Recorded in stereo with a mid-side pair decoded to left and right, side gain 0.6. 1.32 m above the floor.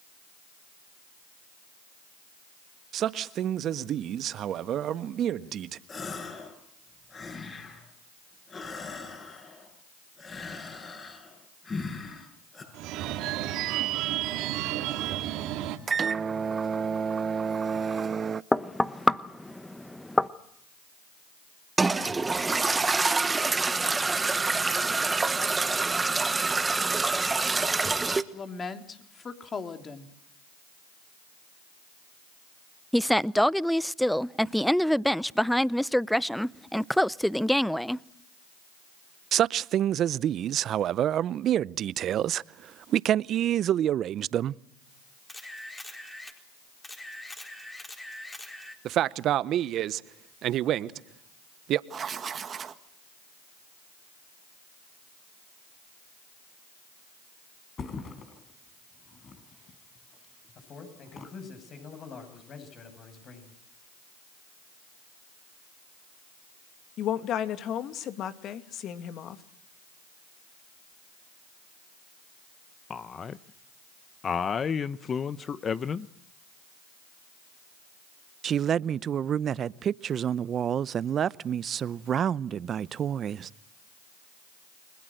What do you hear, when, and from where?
2.9 s a man speaking: 50° right, 1.3 m
5.9 s a gasp: 30° left, 9 m
12.7 s a phone ringing: 70° right, 2.5 m
15.9 s a microwave: 30° right, 0.8 m
18.5 s knocking: 10° left, 1.0 m
21.8 s a toilet flushing: 20° right, 1.5 m
28.3 s a woman speaking: 30° left, 3.5 m
32.9 s a woman speaking: straight ahead, 0.6 m
39.3 s a man speaking: 50° right, 0.5 m
45.3 s a camera shutter: 15° left, 4.5 m
48.9 s a man speaking: 55° right, 1.1 m
51.9 s writing: 35° right, 1.7 m
57.8 s a thud: 35° left, 3.5 m
60.5 s a man speaking: 45° left, 8.5 m
67.0 s a woman speaking: 55° left, 2.5 m
72.9 s a man speaking: 35° left, 0.8 m
78.4 s a woman speaking: 45° right, 0.7 m